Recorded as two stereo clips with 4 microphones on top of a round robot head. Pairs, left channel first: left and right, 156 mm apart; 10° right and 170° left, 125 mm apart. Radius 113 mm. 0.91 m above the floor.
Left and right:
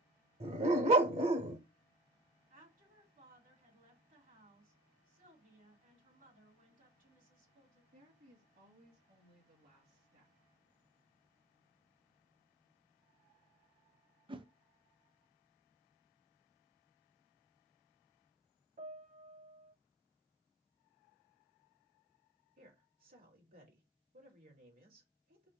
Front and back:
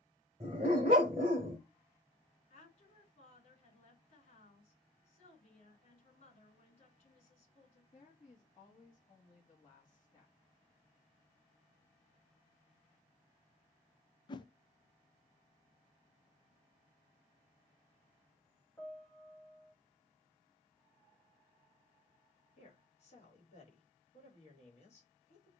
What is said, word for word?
After her father had left the house, Sylvia and her mother went up to Missus Fulton. Therapy is always only the last step. Here, Sally, Betty, whatever your name is, paint the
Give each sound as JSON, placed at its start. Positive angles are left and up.
{"t": 0.4, "sound": "a dog barking", "azimuth_deg": -130, "distance_m": 0.9}
{"t": 2.5, "sound": "a woman speaking", "azimuth_deg": -55, "distance_m": 2.5}
{"t": 7.9, "sound": "a woman speaking", "azimuth_deg": -65, "distance_m": 1.8}
{"t": 14.3, "sound": "a whoosh", "azimuth_deg": -45, "distance_m": 0.6}
{"t": 18.8, "sound": "a piano", "azimuth_deg": -85, "distance_m": 1.1}
{"t": 22.6, "sound": "a woman speaking", "azimuth_deg": -55, "distance_m": 2.0}